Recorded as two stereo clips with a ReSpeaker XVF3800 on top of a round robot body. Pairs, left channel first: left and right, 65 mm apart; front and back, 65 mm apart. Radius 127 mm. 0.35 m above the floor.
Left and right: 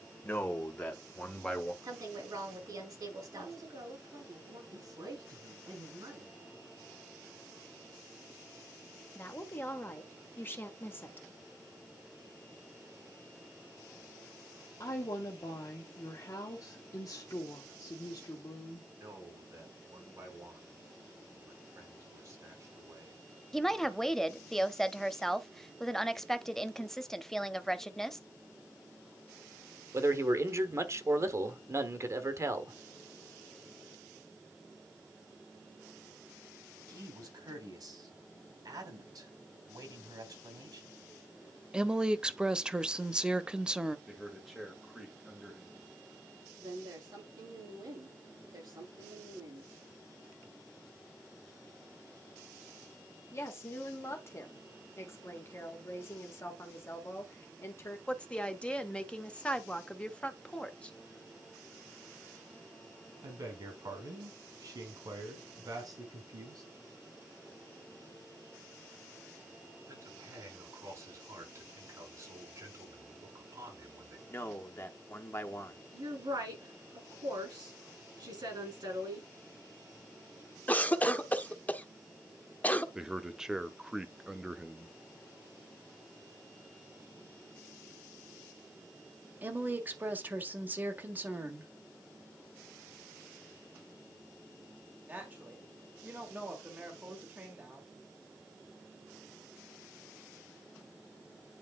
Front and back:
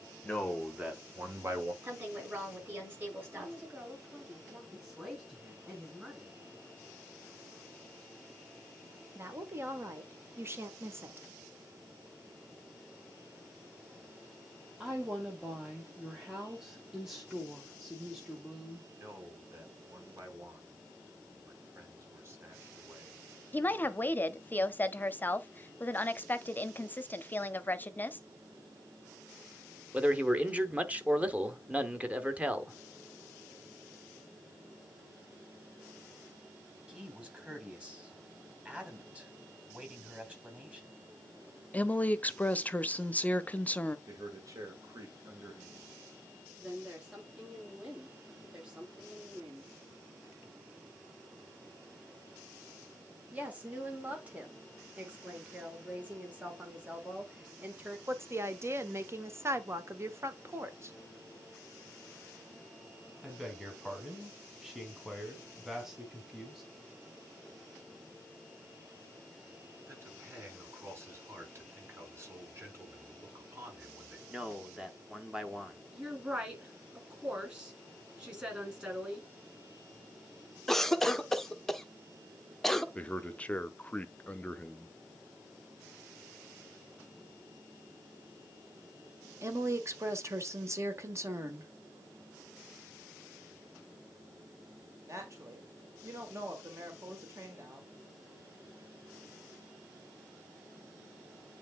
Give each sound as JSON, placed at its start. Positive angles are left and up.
{"t": 0.2, "sound": "a man speaking", "azimuth_deg": 70, "distance_m": 1.7}
{"t": 1.8, "sound": "a woman speaking", "azimuth_deg": -120, "distance_m": 6.0}
{"t": 3.3, "sound": "a woman speaking", "azimuth_deg": -110, "distance_m": 7.0}
{"t": 4.7, "sound": "a man speaking", "azimuth_deg": -105, "distance_m": 3.5}
{"t": 9.2, "sound": "a woman speaking", "azimuth_deg": 140, "distance_m": 1.7}
{"t": 14.8, "sound": "a woman speaking", "azimuth_deg": 105, "distance_m": 1.7}
{"t": 19.0, "sound": "a man speaking", "azimuth_deg": -130, "distance_m": 3.5}
{"t": 23.5, "sound": "a woman speaking", "azimuth_deg": 10, "distance_m": 0.9}
{"t": 29.9, "sound": "a man speaking", "azimuth_deg": -115, "distance_m": 1.4}
{"t": 36.9, "sound": "a man speaking", "azimuth_deg": -110, "distance_m": 3.5}
{"t": 41.7, "sound": "a woman speaking", "azimuth_deg": -30, "distance_m": 0.9}
{"t": 44.1, "sound": "a man speaking", "azimuth_deg": 180, "distance_m": 2.5}
{"t": 46.6, "sound": "a woman speaking", "azimuth_deg": -105, "distance_m": 7.0}
{"t": 53.3, "sound": "a woman speaking", "azimuth_deg": 120, "distance_m": 1.8}
{"t": 58.1, "sound": "a woman speaking", "azimuth_deg": 155, "distance_m": 1.3}
{"t": 63.2, "sound": "a man speaking", "azimuth_deg": -95, "distance_m": 2.0}
{"t": 69.9, "sound": "a man speaking", "azimuth_deg": -130, "distance_m": 5.0}
{"t": 74.3, "sound": "a man speaking", "azimuth_deg": 105, "distance_m": 1.6}
{"t": 75.9, "sound": "a woman speaking", "azimuth_deg": -110, "distance_m": 5.5}
{"t": 80.7, "sound": "a cough", "azimuth_deg": 75, "distance_m": 1.0}
{"t": 83.0, "sound": "a man speaking", "azimuth_deg": -25, "distance_m": 0.9}
{"t": 89.4, "sound": "a woman speaking", "azimuth_deg": -150, "distance_m": 1.6}
{"t": 95.1, "sound": "a woman speaking", "azimuth_deg": -155, "distance_m": 2.0}